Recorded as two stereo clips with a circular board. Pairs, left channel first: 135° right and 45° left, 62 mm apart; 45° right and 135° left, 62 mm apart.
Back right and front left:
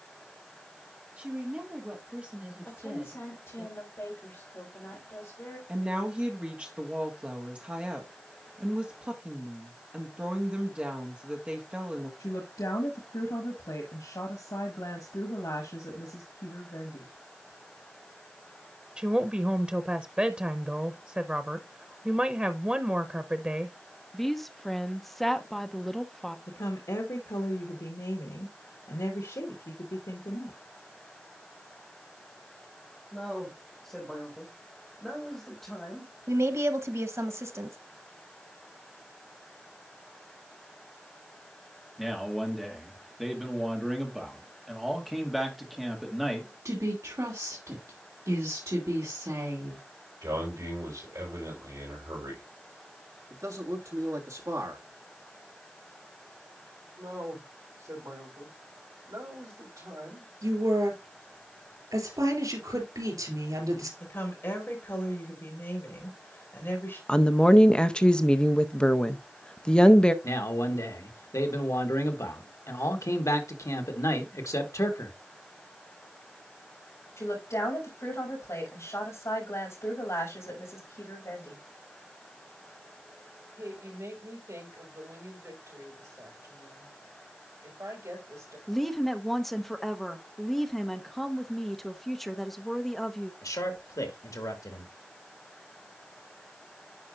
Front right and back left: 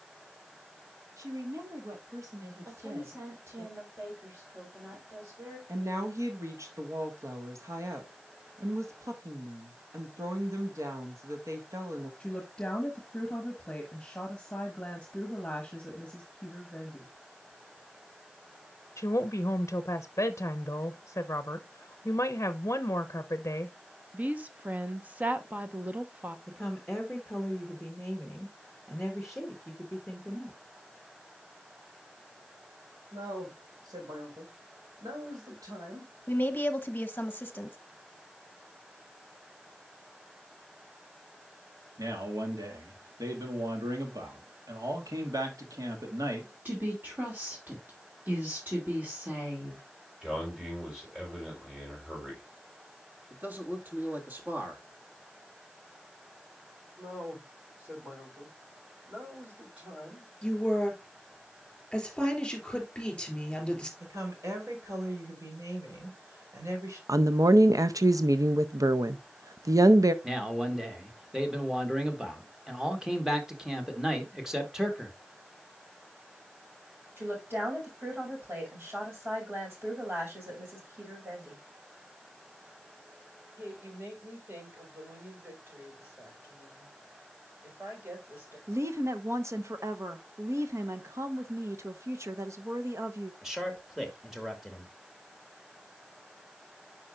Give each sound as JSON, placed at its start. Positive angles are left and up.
{"t": 1.2, "sound": "a woman speaking", "azimuth_deg": 110, "distance_m": 2.0}
{"t": 2.6, "sound": "a woman speaking", "azimuth_deg": 180, "distance_m": 4.0}
{"t": 5.7, "sound": "a woman speaking", "azimuth_deg": 115, "distance_m": 1.5}
{"t": 12.2, "sound": "a woman speaking", "azimuth_deg": -120, "distance_m": 1.3}
{"t": 19.0, "sound": "a woman speaking", "azimuth_deg": -20, "distance_m": 0.7}
{"t": 24.1, "sound": "a woman speaking", "azimuth_deg": 140, "distance_m": 0.7}
{"t": 26.5, "sound": "a woman speaking", "azimuth_deg": -140, "distance_m": 1.2}
{"t": 33.1, "sound": "a man speaking", "azimuth_deg": 140, "distance_m": 3.5}
{"t": 36.3, "sound": "a woman speaking", "azimuth_deg": 15, "distance_m": 1.1}
{"t": 42.0, "sound": "a man speaking", "azimuth_deg": 130, "distance_m": 2.0}
{"t": 46.6, "sound": "a woman speaking", "azimuth_deg": 75, "distance_m": 2.0}
{"t": 50.2, "sound": "a man speaking", "azimuth_deg": 60, "distance_m": 4.0}
{"t": 53.3, "sound": "a man speaking", "azimuth_deg": 75, "distance_m": 1.9}
{"t": 57.0, "sound": "a man speaking", "azimuth_deg": 75, "distance_m": 4.0}
{"t": 60.4, "sound": "a woman speaking", "azimuth_deg": 30, "distance_m": 3.0}
{"t": 64.0, "sound": "a woman speaking", "azimuth_deg": 170, "distance_m": 4.0}
{"t": 67.1, "sound": "a woman speaking", "azimuth_deg": 150, "distance_m": 0.5}
{"t": 70.2, "sound": "a man speaking", "azimuth_deg": -145, "distance_m": 1.4}
{"t": 77.2, "sound": "a woman speaking", "azimuth_deg": -170, "distance_m": 5.5}
{"t": 83.6, "sound": "a woman speaking", "azimuth_deg": 80, "distance_m": 5.0}
{"t": 88.7, "sound": "a woman speaking", "azimuth_deg": 140, "distance_m": 0.8}
{"t": 93.4, "sound": "a man speaking", "azimuth_deg": -145, "distance_m": 1.9}